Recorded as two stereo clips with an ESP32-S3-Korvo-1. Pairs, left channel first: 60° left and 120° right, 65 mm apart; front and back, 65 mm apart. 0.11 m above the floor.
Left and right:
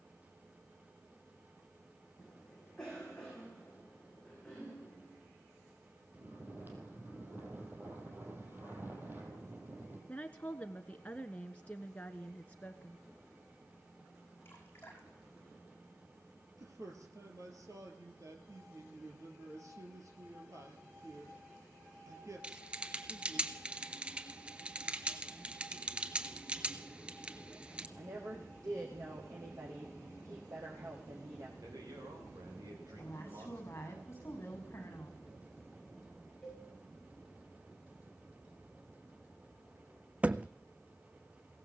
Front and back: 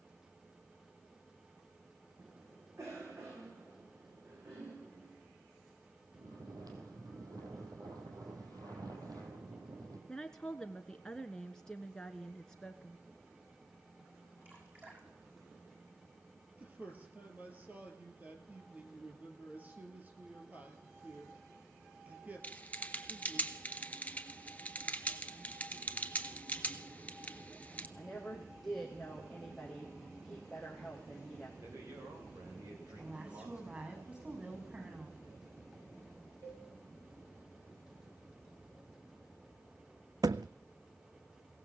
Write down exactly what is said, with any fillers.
Then I told them of the other names Dim and Guardian had spoken. The first time I saw you that evening, you remember, as soon as we arrived here. Yes, it was... I never did know anybody he'd better help than Nita. Maybe your own friend he had dreamed. The last to arrive was the little colonel.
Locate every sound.
2.2 s a cough: 140° left, 6.5 m
6.1 s snoring: 175° right, 4 m
10.1 s a woman speaking: 60° left, 1.2 m
14.4 s dripping: 115° left, 6 m
16.6 s a man speaking: 120° right, 3 m
22.4 s typing on a keyboard: 55° right, 1.1 m
28.0 s a woman speaking: 90° right, 4 m
31.6 s a man speaking: 145° right, 8.5 m
33.0 s a woman speaking: 110° left, 8 m
36.4 s a cowbell: 155° left, 8 m
40.2 s a thud: 170° left, 0.5 m